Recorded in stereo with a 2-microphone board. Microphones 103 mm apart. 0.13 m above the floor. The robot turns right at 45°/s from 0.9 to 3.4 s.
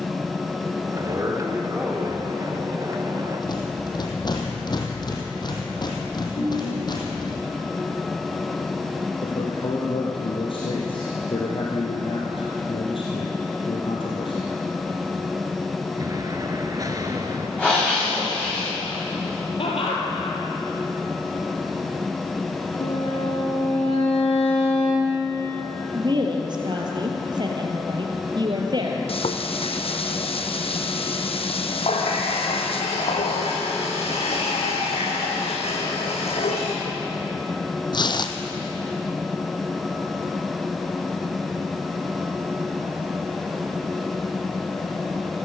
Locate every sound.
1.0 s a man speaking: 45° right (ahead or behind), 8 m; by 3.3 s 55° left (ahead or behind), 8 m
3.4 s a rattle: 45° left (ahead or behind), 3.5 m
6.4 s a ringtone: 70° left (ahead or behind), 7.5 m
9.2 s a man speaking: 55° left (ahead or behind), 3.5 m
16.0 s an explosion: 35° right (ahead or behind), 2.5 m
17.6 s breathing: 10° left (ahead or behind), 10 m
19.6 s laughter: 65° left (ahead or behind), 3 m
22.8 s a violin: 75° left (ahead or behind), 6 m
25.9 s a woman speaking: 45° right (ahead or behind), 3.5 m
29.1 s frying: 65° left (ahead or behind), 1.4 m
31.8 s a running tap: 70° left (ahead or behind), 4.5 m
37.9 s tearing paper: 45° left (ahead or behind), 1.3 m